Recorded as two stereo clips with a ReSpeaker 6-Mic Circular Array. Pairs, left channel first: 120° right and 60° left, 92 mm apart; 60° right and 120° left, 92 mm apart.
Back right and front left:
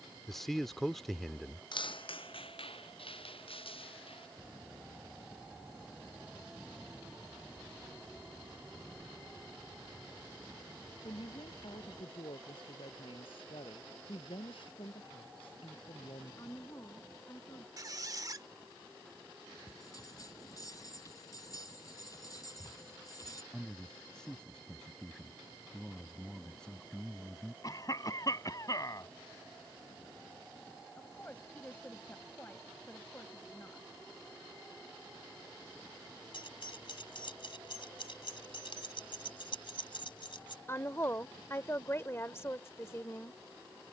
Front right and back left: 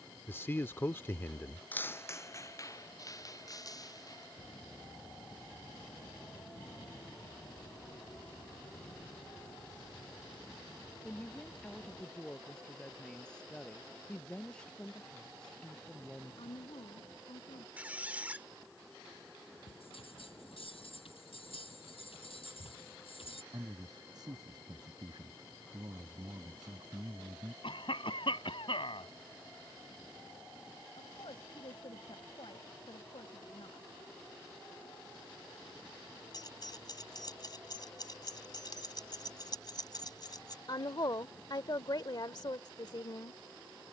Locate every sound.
0.3 s a man speaking: 35° right
1.7 s footsteps: 130° right; by 4.3 s 105° right
4.4 s a bird: 15° right
11.0 s a woman speaking: 140° right
16.4 s a woman speaking: 65° right
17.8 s a squeak: 55° left
19.7 s a bell: 70° right
23.5 s a man speaking: 160° left
27.6 s a cough: 75° right
31.0 s a woman speaking: 50° right
36.3 s keys jangling: 100° right
40.7 s a woman speaking: 70° right